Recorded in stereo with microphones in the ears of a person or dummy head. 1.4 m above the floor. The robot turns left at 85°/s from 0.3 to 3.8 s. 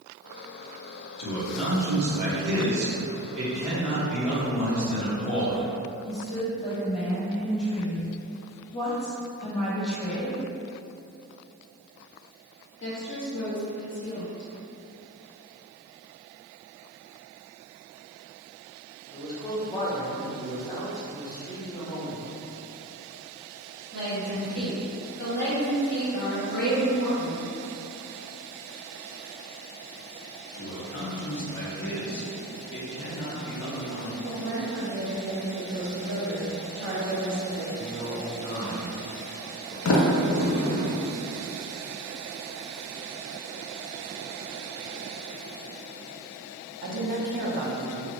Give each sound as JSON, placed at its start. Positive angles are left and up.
{"t": 1.2, "sound": "a man speaking", "azimuth_deg": 35, "distance_m": 1.1}
{"t": 6.0, "sound": "a woman speaking", "side_deg": 35, "distance_m": 1.3}
{"t": 12.8, "sound": "a woman speaking", "side_deg": 75, "distance_m": 1.7}
{"t": 19.1, "sound": "a man speaking", "side_deg": 25, "distance_m": 0.7}
{"t": 23.9, "sound": "a woman speaking", "side_deg": 50, "distance_m": 1.4}
{"t": 30.5, "sound": "a man speaking", "side_deg": 75, "distance_m": 0.9}
{"t": 34.2, "sound": "a woman speaking", "side_deg": -55, "distance_m": 0.7}
{"t": 37.8, "sound": "a man speaking", "side_deg": -15, "distance_m": 0.7}
{"t": 39.9, "sound": "a sliding door", "side_deg": 75, "distance_m": 0.5}
{"t": 46.8, "sound": "a woman speaking", "side_deg": -50, "distance_m": 0.6}